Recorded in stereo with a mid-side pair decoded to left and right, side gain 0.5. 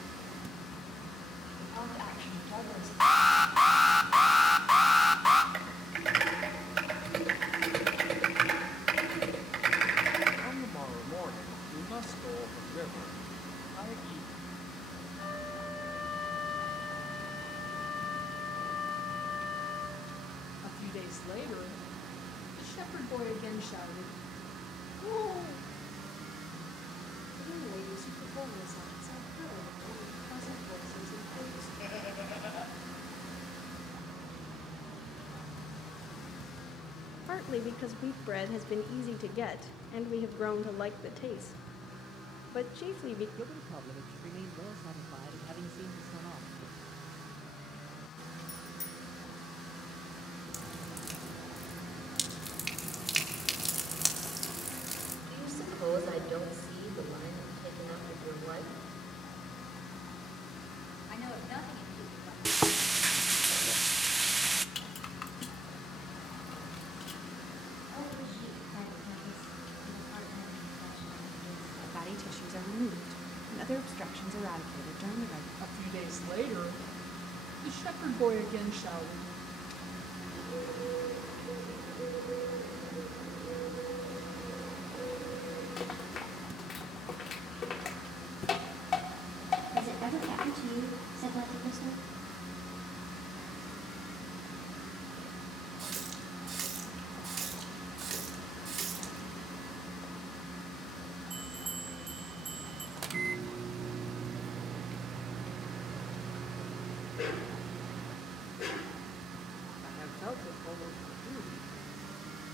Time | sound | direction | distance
1.6 | a woman speaking | 65° left | 9 m
3.0 | an alarm | 15° left | 1.3 m
5.5 | typing on a keyboard | 40° right | 7.5 m
10.4 | a man speaking | 35° left | 1.7 m
15.2 | a flute | 65° left | 10 m
20.6 | a woman speaking | 65° left | 1.7 m
27.4 | a woman speaking | 50° left | 4.5 m
31.8 | laughter | 70° left | 1.9 m
37.3 | a woman speaking | 65° left | 1.2 m
43.4 | a man speaking | 35° right | 0.6 m
48.5 | a bicycle bell | 25° left | 4.5 m
50.5 | dripping | 5° right | 2.5 m
55.3 | a woman speaking | 55° right | 9.5 m
61.1 | a woman speaking | 60° left | 4 m
62.5 | frying | 15° right | 0.7 m
64.8 | a rattle | 40° left | 1.6 m
67.9 | a woman speaking | 50° left | 7 m
71.9 | a woman speaking | 5° right | 2.0 m
75.6 | a woman speaking | 60° right | 2 m
80.3 | a bird | 55° right | 4 m
85.8 | a rattle | 50° left | 2 m
89.7 | a woman speaking | 65° right | 4 m
95.8 | a running tap | 50° right | 2 m
101.3 | a bell | 30° right | 6 m
103.0 | a microwave | 35° right | 0.5 m
107.2 | a dog barking | 60° left | 8 m
109.8 | a man speaking | 20° left | 3 m